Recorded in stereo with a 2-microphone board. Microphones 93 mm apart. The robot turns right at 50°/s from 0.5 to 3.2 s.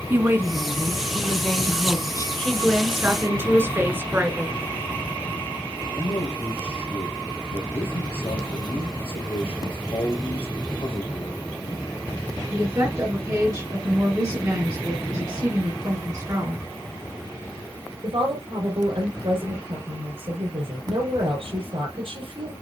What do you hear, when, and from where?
0.1 s a woman speaking: 30° right, 1.9 m; by 2.3 s 55° left, 1.9 m
2.4 s a woman speaking: 165° left, 1.9 m; by 4.6 s 155° right, 1.9 m
6.0 s a man speaking: 70° left (ahead or behind), 3.5 m
12.5 s a woman speaking: 40° right (ahead or behind), 3 m
18.0 s a woman speaking: 70° right (ahead or behind), 4.5 m